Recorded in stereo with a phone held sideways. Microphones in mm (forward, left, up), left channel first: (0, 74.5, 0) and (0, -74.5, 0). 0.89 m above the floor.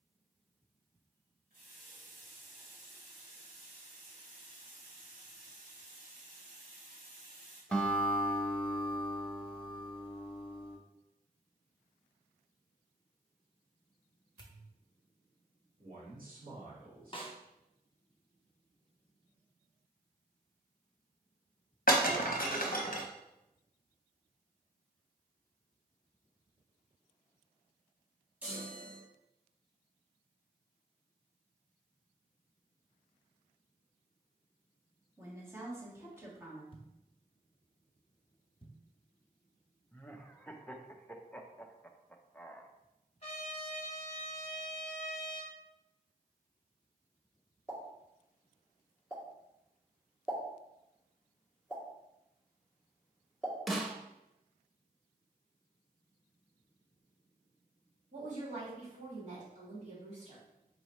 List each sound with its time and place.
1.5 s a running tap: 65° right (ahead or behind), 2.5 m
7.7 s a guitar: 5° left (ahead or behind), 0.7 m
14.4 s a pop: 25° left (ahead or behind), 0.7 m
15.8 s a man speaking: 65° right (ahead or behind), 2 m
17.1 s a snare drum: 30° left (ahead or behind), 0.7 m
21.9 s breaking glass: 65° left (ahead or behind), 0.7 m
28.4 s a chime: 10° right (ahead or behind), 1.6 m
35.2 s a woman speaking: 15° right (ahead or behind), 1.5 m
36.7 s a thud: 35° left (ahead or behind), 0.7 m
39.9 s laughter: 10° left (ahead or behind), 0.6 m
43.2 s a trumpet: 40° left (ahead or behind), 1.1 m
47.7 s a pop: 10° right (ahead or behind), 1.8 m
53.7 s a snare drum: centre (ahead or behind), 0.6 m
58.1 s a woman speaking: 50° right (ahead or behind), 2.5 m